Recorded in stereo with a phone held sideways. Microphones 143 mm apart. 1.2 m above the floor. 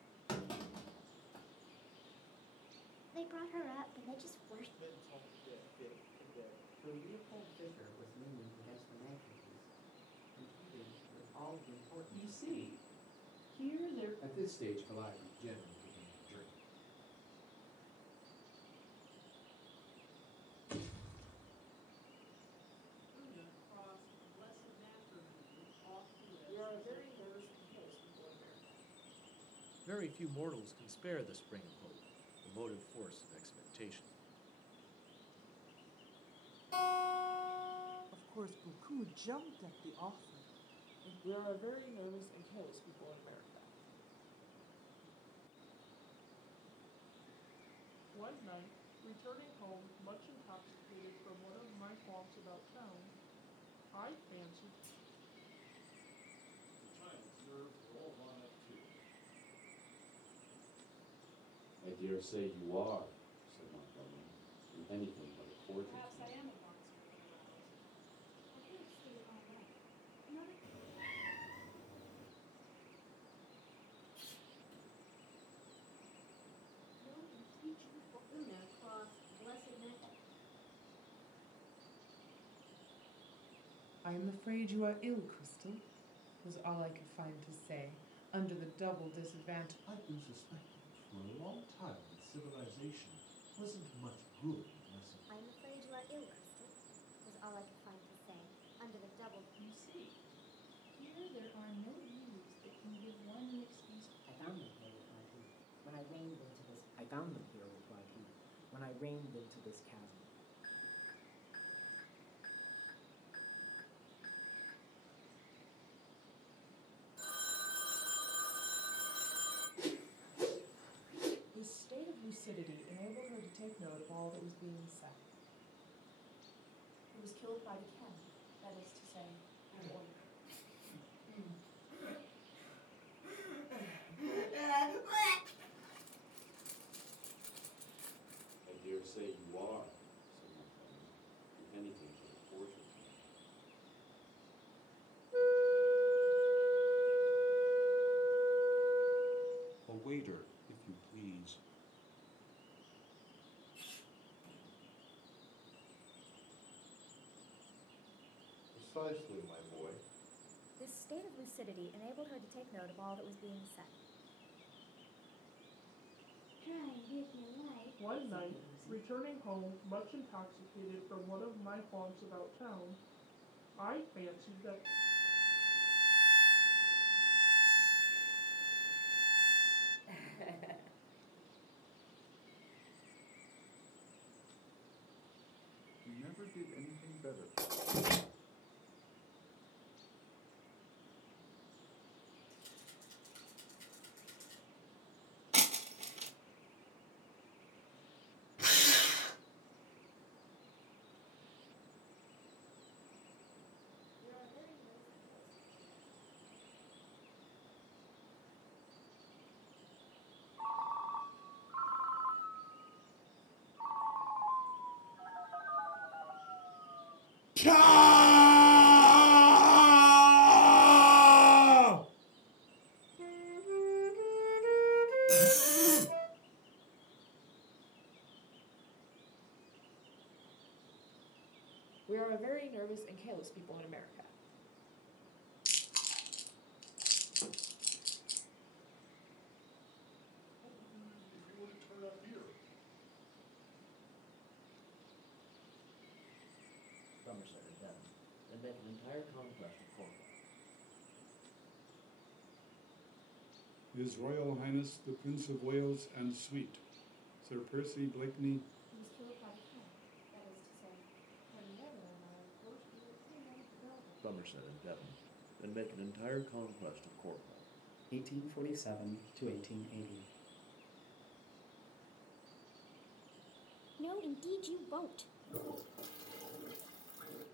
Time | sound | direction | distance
0.3 | a clunk | 35° left (ahead or behind) | 1.8 m
3.1 | a woman speaking | 5° left (ahead or behind) | 1.3 m
4.8 | a man speaking | 50° left (ahead or behind) | 1.3 m
6.8 | a man speaking | 25° left (ahead or behind) | 3 m
12.1 | a woman speaking | 40° left (ahead or behind) | 2 m
14.2 | a man speaking | 40° left (ahead or behind) | 2 m
20.7 | a pop | 15° left (ahead or behind) | 1.7 m
23.1 | a woman speaking | 75° left (ahead or behind) | 4 m
26.5 | a woman speaking | 55° left (ahead or behind) | 3 m
29.9 | a man speaking | 5° left (ahead or behind) | 0.5 m
36.7 | a guitar | 85° left | 4 m
38.1 | a woman speaking | 30° right (ahead or behind) | 0.5 m
41.2 | a woman speaking | 35° left (ahead or behind) | 0.9 m
48.1 | a woman speaking | 30° left (ahead or behind) | 0.9 m
54.8 | a clunk | 80° left | 3 m
56.8 | a man speaking | 35° left (ahead or behind) | 2.5 m
61.8 | a man speaking | 35° left (ahead or behind) | 2.5 m
65.9 | a woman speaking | 55° left (ahead or behind) | 2.5 m
68.5 | a woman speaking | 40° left (ahead or behind) | 2.5 m
70.6 | a cat meowing | 55° left (ahead or behind) | 0.9 m
74.2 | a squeak | 80° left | 4.5 m
77.0 | a woman speaking | 10° left (ahead or behind) | 1.4 m
78.3 | a woman speaking | 35° left (ahead or behind) | 2 m
80.0 | tapping | 85° left | 2.5 m
84.0 | a woman speaking | 80° right | 1.1 m
89.9 | a man speaking | 15° left (ahead or behind) | 2.5 m
95.3 | a woman speaking | 30° right (ahead or behind) | 1.1 m
99.6 | a woman speaking | 70° left (ahead or behind) | 1.8 m
104.3 | a man speaking | 40° left (ahead or behind) | 2 m
107.0 | a man speaking | 15° left (ahead or behind) | 1.1 m
110.6 | an alarm | 30° left (ahead or behind) | 2.5 m
117.2 | a phone ringing | 30° left (ahead or behind) | 3 m
119.8 | a whoosh | 20° left (ahead or behind) | 2.5 m
121.5 | a woman speaking | 40° right (ahead or behind) | 1.1 m
127.1 | a woman speaking | 25° left (ahead or behind) | 3 m
129.7 | crying | 85° left | 2.5 m
135.4 | a zipper | 5° left (ahead or behind) | 1.5 m
138.6 | a man speaking | 70° left (ahead or behind) | 3 m
145.3 | a flute | 15° right (ahead or behind) | 1.2 m
149.9 | a man speaking | 55° left (ahead or behind) | 1.0 m
153.8 | a squeak | 35° left (ahead or behind) | 3 m
158.8 | a man speaking | 55° left (ahead or behind) | 2.5 m
160.8 | a woman speaking | 15° right (ahead or behind) | 0.6 m
166.6 | a woman speaking | 70° left (ahead or behind) | 0.9 m
168.0 | a woman speaking | 20° left (ahead or behind) | 1.1 m
174.8 | a violin | 35° right (ahead or behind) | 0.5 m
180.1 | laughter | 85° left | 1.2 m
186.1 | a man speaking | 15° left (ahead or behind) | 1.0 m
187.6 | writing | 25° right (ahead or behind) | 1.3 m
192.5 | a rattle | 80° left | 3 m
195.5 | breaking glass | 50° right (ahead or behind) | 0.6 m
198.6 | a drill | 75° left (ahead or behind) | 3 m
204.2 | a woman speaking | 75° left (ahead or behind) | 2 m
210.6 | a ringtone | 20° right (ahead or behind) | 0.8 m
217.6 | a scream | 65° left (ahead or behind) | 0.6 m
223.2 | a flute | 85° right | 0.5 m
225.3 | a zipper | centre (ahead or behind) | 0.7 m
232.1 | a woman speaking | 65° left (ahead or behind) | 0.9 m
235.7 | chewing | 80° left | 0.9 m
237.4 | a thud | 65° left (ahead or behind) | 1.7 m
240.6 | a man speaking | 60° left (ahead or behind) | 3 m
247.2 | a man speaking | 55° left (ahead or behind) | 1.5 m
253.9 | a man speaking | 80° right | 0.9 m
258.9 | a woman speaking | 85° left | 3.5 m
261.5 | a woman speaking | 35° left (ahead or behind) | 1.5 m
264.2 | a man speaking | 85° right | 0.7 m
268.1 | a man speaking | 85° left | 1.1 m
274.0 | a woman speaking | 40° left (ahead or behind) | 0.5 m
275.5 | a toilet flushing | 30° left (ahead or behind) | 1.1 m